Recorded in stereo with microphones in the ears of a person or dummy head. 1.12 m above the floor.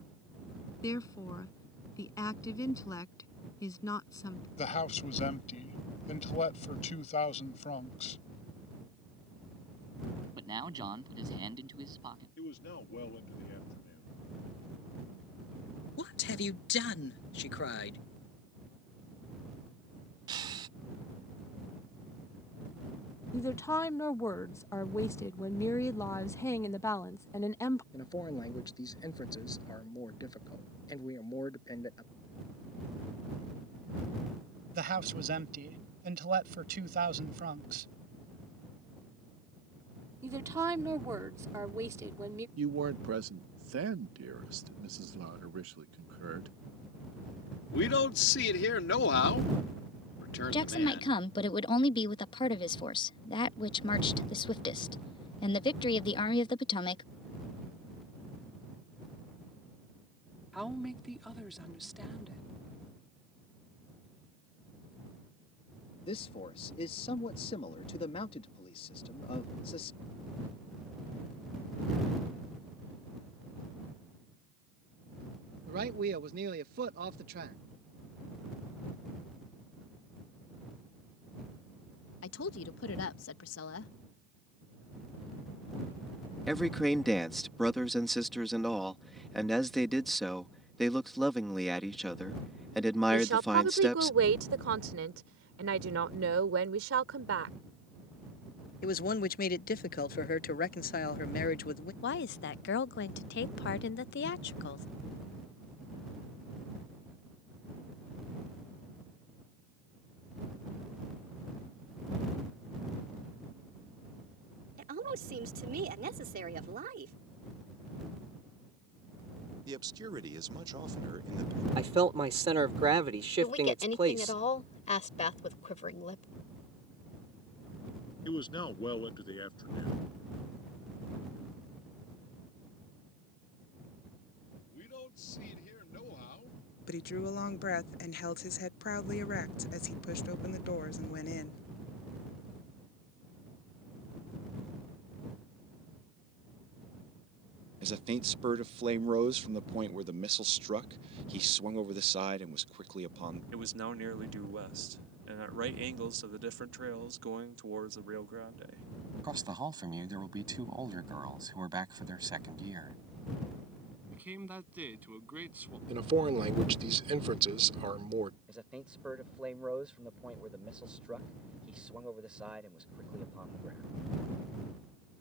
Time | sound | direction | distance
0.8 | a woman speaking | 20° left (ahead or behind) | ?
4.6 | a man speaking | 40° left (ahead or behind) | ?
10.4 | a man speaking | 25° right (ahead or behind) | ?
12.4 | a man speaking | 60° left (ahead or behind) | ?
16.0 | a man speaking | 60° left (ahead or behind) | ?
20.3 | breathing | 25° right (ahead or behind) | ?
23.3 | a woman speaking | 20° left (ahead or behind) | ?
27.9 | a man speaking | 20° left (ahead or behind) | ?
34.7 | a man speaking | 55° right (ahead or behind) | ?
40.2 | a woman speaking | 20° right (ahead or behind) | ?
42.6 | a man speaking | 75° right (ahead or behind) | ?
47.7 | a man speaking | 65° left (ahead or behind) | ?
50.5 | a woman speaking | 25° left (ahead or behind) | ?
60.5 | a woman speaking | 5° right (ahead or behind) | ?
66.1 | a man speaking | 35° left (ahead or behind) | ?
75.7 | a man speaking | 55° right (ahead or behind) | ?
82.2 | a woman speaking | 80° left | ?
86.5 | a man speaking | 5° right (ahead or behind) | ?
93.1 | a woman speaking | 80° right | ?
98.8 | a man speaking | 50° left (ahead or behind) | ?
102.0 | a woman speaking | 65° left (ahead or behind) | ?
114.8 | a woman speaking | 45° right (ahead or behind) | ?
119.7 | a man speaking | 20° right (ahead or behind) | ?
121.8 | a man speaking | 25° right (ahead or behind) | ?
123.4 | a woman speaking | 40° left (ahead or behind) | ?
128.2 | a man speaking | 25° left (ahead or behind) | ?
134.7 | a man speaking | 45° left (ahead or behind) | ?
136.9 | a woman speaking | 50° left (ahead or behind) | ?
147.8 | a man speaking | 35° right (ahead or behind) | ?
153.5 | a man speaking | 70° right (ahead or behind) | ?
159.2 | a man speaking | 20° right (ahead or behind) | ?
164.1 | a man speaking | 10° right (ahead or behind) | ?
165.9 | a man speaking | 35° right (ahead or behind) | ?
168.5 | a man speaking | 5° right (ahead or behind) | ?